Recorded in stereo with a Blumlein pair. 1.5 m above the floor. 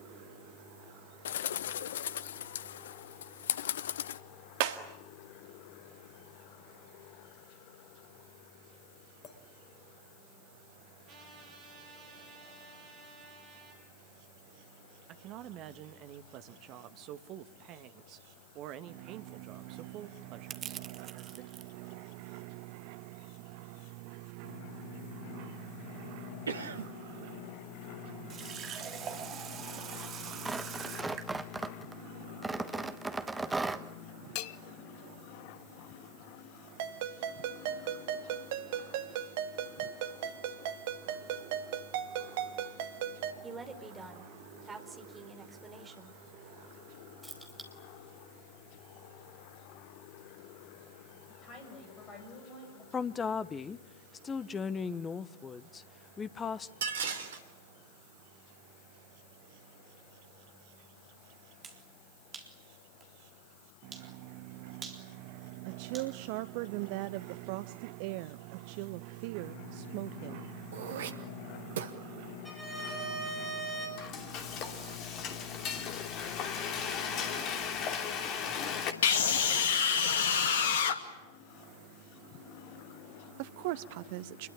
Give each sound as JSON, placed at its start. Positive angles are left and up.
{"t": 1.2, "sound": "a bird", "azimuth_deg": 60, "distance_m": 0.6}
{"t": 4.6, "sound": "breaking glass", "azimuth_deg": -50, "distance_m": 1.9}
{"t": 9.2, "sound": "a clink", "azimuth_deg": 30, "distance_m": 3.5}
{"t": 11.1, "sound": "a trumpet", "azimuth_deg": -35, "distance_m": 7.5}
{"t": 15.1, "sound": "a woman speaking", "azimuth_deg": -40, "distance_m": 1.7}
{"t": 20.5, "sound": "crushing", "azimuth_deg": -25, "distance_m": 0.8}
{"t": 26.5, "sound": "a cough", "azimuth_deg": -70, "distance_m": 1.9}
{"t": 28.3, "sound": "a running tap", "azimuth_deg": -30, "distance_m": 2.5}
{"t": 30.4, "sound": "tearing paper", "azimuth_deg": -10, "distance_m": 1.3}
{"t": 34.4, "sound": "a bell", "azimuth_deg": 45, "distance_m": 0.7}
{"t": 36.8, "sound": "a ringtone", "azimuth_deg": -50, "distance_m": 1.7}
{"t": 43.4, "sound": "a woman speaking", "azimuth_deg": -15, "distance_m": 4.0}
{"t": 47.2, "sound": "keys jangling", "azimuth_deg": 0, "distance_m": 4.5}
{"t": 51.3, "sound": "a woman speaking", "azimuth_deg": 30, "distance_m": 9.0}
{"t": 52.9, "sound": "a woman speaking", "azimuth_deg": 20, "distance_m": 1.2}
{"t": 56.8, "sound": "dishes clattering", "azimuth_deg": -60, "distance_m": 3.0}
{"t": 61.6, "sound": "a finger snap", "azimuth_deg": -20, "distance_m": 4.0}
{"t": 65.7, "sound": "a woman speaking", "azimuth_deg": -45, "distance_m": 0.7}
{"t": 70.7, "sound": "throat clearing", "azimuth_deg": -60, "distance_m": 1.6}
{"t": 72.5, "sound": "a violin", "azimuth_deg": 5, "distance_m": 8.5}
{"t": 74.0, "sound": "frying", "azimuth_deg": 35, "distance_m": 2.5}
{"t": 79.0, "sound": "a scream", "azimuth_deg": 60, "distance_m": 2.5}
{"t": 83.4, "sound": "a woman speaking", "azimuth_deg": -50, "distance_m": 0.9}